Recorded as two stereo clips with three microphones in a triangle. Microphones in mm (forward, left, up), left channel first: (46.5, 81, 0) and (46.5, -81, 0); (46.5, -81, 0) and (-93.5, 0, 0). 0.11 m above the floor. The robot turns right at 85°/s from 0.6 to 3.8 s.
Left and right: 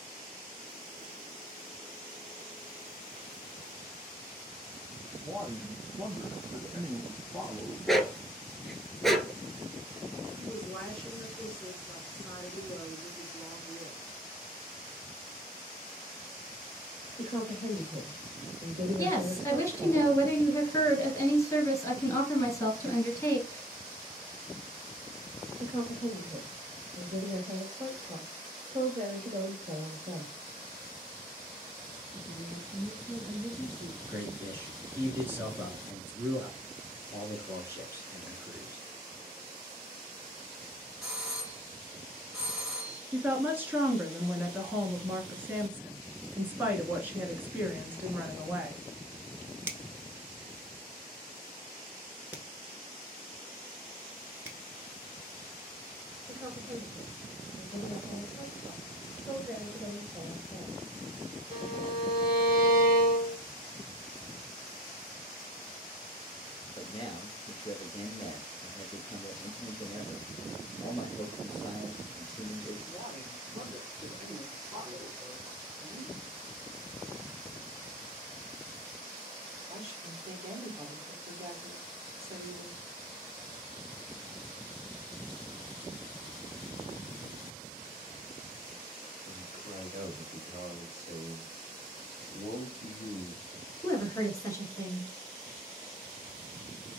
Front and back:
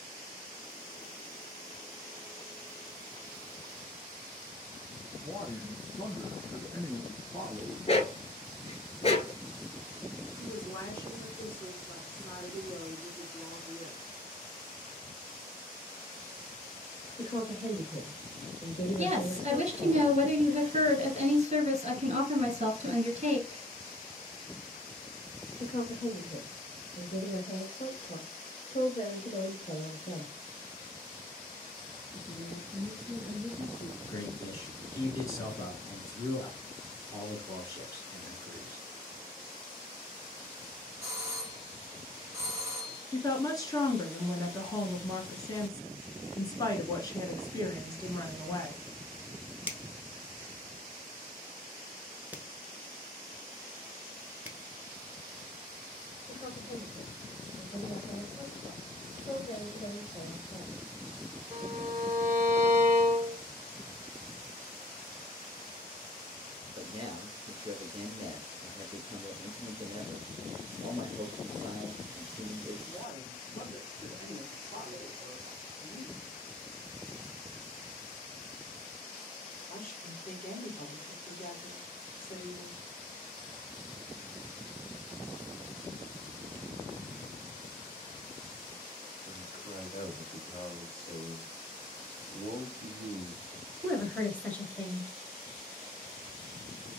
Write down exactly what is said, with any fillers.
Why in thunder does anyone follow? He was lashing the pieces like side of the road with his long whip. Because the handicap. Yes, I wish to know whether you have heard of any service I can offer myself to undertake. The comprehensive, and getting a hand quite tough, told Barry to go and tell himself. Great fish heaved itself up and threw up all the twelve ships and their crews. He felt much stronger than when at the home of Martha Sampson, in spite of what she had experienced in running away. But now, the ship again met and had become more intimate than ever. All my hopes were silent and seemingly water. I shouldn't think anybody could forget it, so you would. Cried out with the cause, so woe to you. Who ever heard of such a thing?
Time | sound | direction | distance
5.2 | a man speaking | 90° right | 1.9 m
7.9 | a dog barking | straight ahead | 0.6 m
10.4 | a woman speaking | 20° left | 1.6 m
17.2 | a woman speaking | 65° right | 1.9 m
19.0 | a woman speaking | 150° left | 1.6 m
25.6 | a woman speaking | 65° right | 1.7 m
32.1 | a woman speaking | 125° right | 1.6 m
34.0 | a man speaking | 40° right | 1.3 m
41.0 | a doorbell | 175° right | 1.6 m
43.1 | a woman speaking | 30° right | 1.1 m
49.7 | a finger snap | 145° right | 0.9 m
56.3 | a woman speaking | 15° right | 1.6 m
61.5 | a violin | 75° left | 0.9 m
66.8 | a man speaking | 120° left | 1.3 m
72.9 | a man speaking | 75° right | 2.5 m
79.7 | a woman speaking | 45° right | 2.5 m
89.2 | a man speaking | 65° right | 2 m
93.8 | a woman speaking | 45° left | 1.6 m